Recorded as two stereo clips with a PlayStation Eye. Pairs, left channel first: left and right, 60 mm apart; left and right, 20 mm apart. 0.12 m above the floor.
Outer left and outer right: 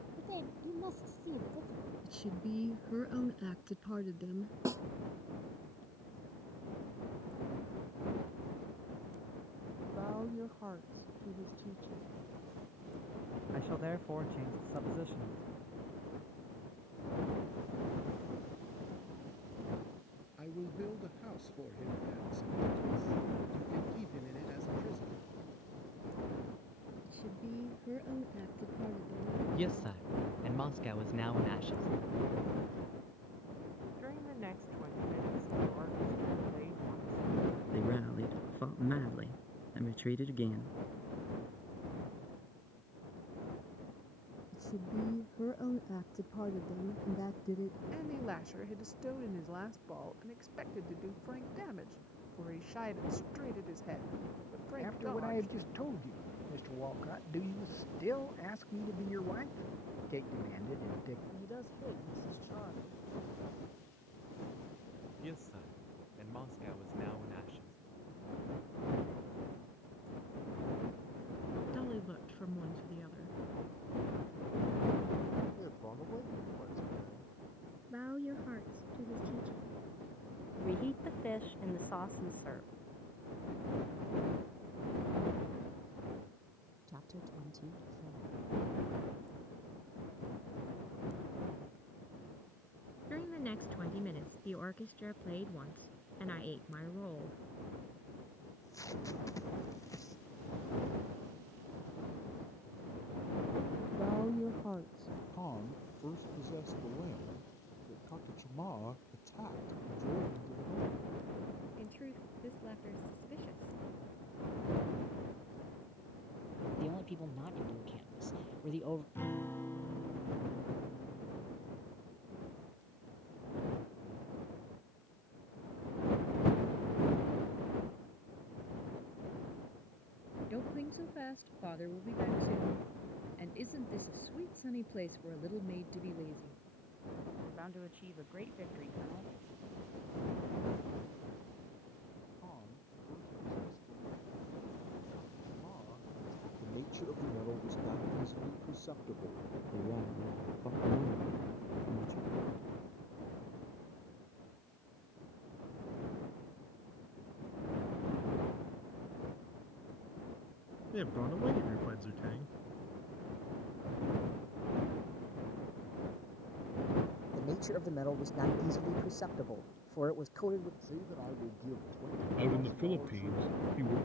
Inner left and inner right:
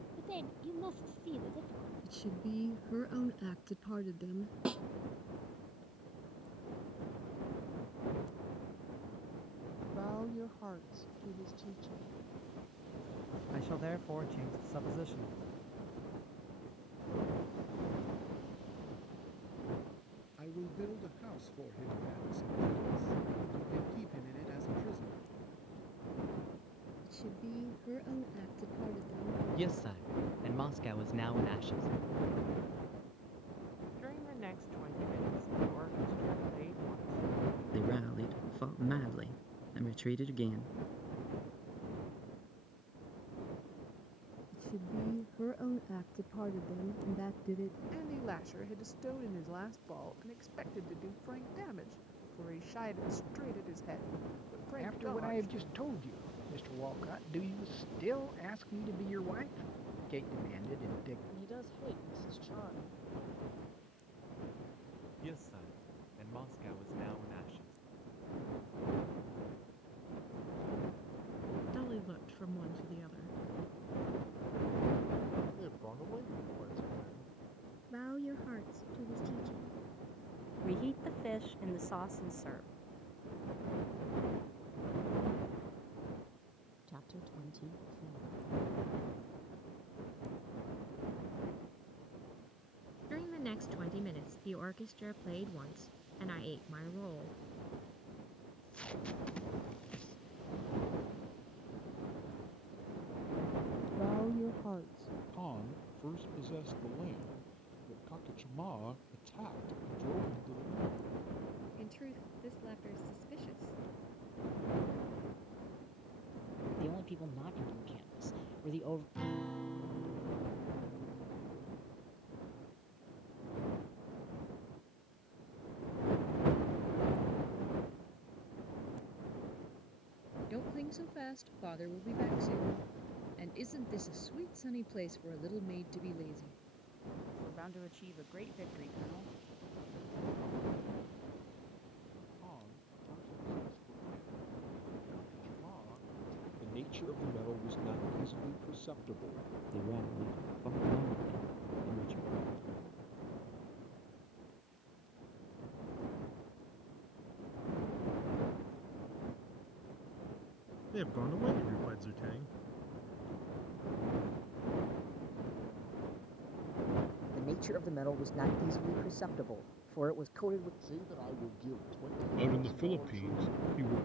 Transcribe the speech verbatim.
But then, you must see the difference. It should be her own act that parted them. Bow your hearts to his teaching. I shall therefore change the supposition. I will build a house for him at Saint Agnes. You can keep him in it as a prisoner. It should be her own act that parted them. Yes, sire, and Moscow is now in ashes. During the next twenty minutes, the orchestra played once. They rallied, fought madly, and retreated again. It should be her own act that parted them, and that did it. Andy Lasher had stowed in his last ball and expected to do Frank damage, for he shied it straight at his head. But Frank After dodged. What I have just told you, Mister Walcott, do you still ask me to be your wife? Kate demanded indignantly. He does hate Missus Charlie. Yes, son, and Moscow is now in ashes. Dolly looked from one to the other. They're probably Bow your hearts to his teaching. Reheat the fish in the sauce and serve. Chapter twenty-four. During the next twenty minutes, the orchestra played once, and I ate my roll. Bow your hearts. Khan first possessed the land, but Kakachama attacked and drove him to the north. In truth, this left her suspicious. The only people not in blue canvas were the over... Don't cling so fast, Father will be back soon. And isn't this a sweet sunny place for a little maid to be lazy? We're bound to achieve a great victory, Colonel. The nature of the metal was not easily perceptible. They rallied, fought madly, and retreated. They have gone away, replied Zutang. The nature of the metal was not easily perceptible, for it was coated with... Say that I will give twenty. Out in the Philippines, he will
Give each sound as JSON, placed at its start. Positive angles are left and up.
{"t": 0.2, "sound": "a woman speaking", "side_deg": -60}
{"t": 2.0, "sound": "a woman speaking", "side_deg": -10}
{"t": 4.7, "sound": "a snare drum", "side_deg": -60}
{"t": 9.9, "sound": "a woman speaking", "side_deg": -35}
{"t": 13.5, "sound": "a man speaking", "side_deg": -30}
{"t": 20.4, "sound": "a man speaking", "side_deg": 5}
{"t": 27.0, "sound": "a woman speaking", "side_deg": -25}
{"t": 29.6, "sound": "a man speaking", "side_deg": 20}
{"t": 34.0, "sound": "a woman speaking", "side_deg": -40}
{"t": 37.7, "sound": "a man speaking", "side_deg": 35}
{"t": 44.5, "sound": "a woman speaking", "side_deg": 80}
{"t": 47.9, "sound": "a woman speaking", "side_deg": -10}
{"t": 54.8, "sound": "a man speaking", "side_deg": 50}
{"t": 61.3, "sound": "a woman speaking", "side_deg": 40}
{"t": 65.2, "sound": "a man speaking", "side_deg": 0}
{"t": 71.7, "sound": "a woman speaking", "side_deg": 20}
{"t": 75.6, "sound": "a man speaking", "side_deg": 60}
{"t": 77.9, "sound": "a woman speaking", "side_deg": -25}
{"t": 80.6, "sound": "a woman speaking", "side_deg": 30}
{"t": 86.9, "sound": "a woman speaking", "side_deg": -75}
{"t": 93.1, "sound": "a woman speaking", "side_deg": 30}
{"t": 98.4, "sound": "tape being pulled", "side_deg": 65}
{"t": 104.0, "sound": "a woman speaking", "side_deg": 5}
{"t": 105.3, "sound": "a man speaking", "side_deg": 60}
{"t": 111.8, "sound": "a woman speaking", "side_deg": 30}
{"t": 116.8, "sound": "a man speaking", "side_deg": 5}
{"t": 119.2, "sound": "a guitar", "side_deg": 40}
{"t": 130.5, "sound": "a woman speaking", "side_deg": 30}
{"t": 137.4, "sound": "a woman speaking", "side_deg": -25}
{"t": 142.4, "sound": "a man speaking", "side_deg": 80}
{"t": 146.6, "sound": "a man speaking", "side_deg": 70}
{"t": 149.7, "sound": "a man speaking", "side_deg": 60}
{"t": 160.9, "sound": "a man speaking", "side_deg": 20}
{"t": 167.4, "sound": "a man speaking", "side_deg": 75}
{"t": 170.8, "sound": "a man speaking", "side_deg": -50}
{"t": 172.4, "sound": "a man speaking", "side_deg": -30}